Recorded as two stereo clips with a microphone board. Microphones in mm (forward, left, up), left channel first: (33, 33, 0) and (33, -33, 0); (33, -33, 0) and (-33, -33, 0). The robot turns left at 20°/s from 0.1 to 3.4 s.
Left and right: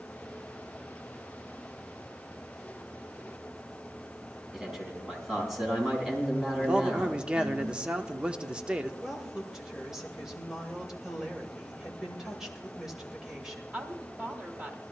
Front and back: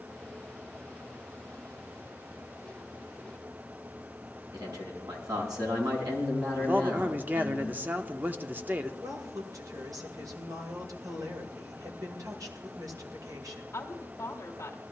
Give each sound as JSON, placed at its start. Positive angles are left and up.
{"t": 4.5, "sound": "a man speaking", "azimuth_deg": -175, "distance_m": 4.0}
{"t": 6.6, "sound": "a man speaking", "azimuth_deg": -145, "distance_m": 0.7}
{"t": 9.0, "sound": "a woman speaking", "azimuth_deg": -170, "distance_m": 2.0}
{"t": 13.7, "sound": "a woman speaking", "azimuth_deg": -30, "distance_m": 1.7}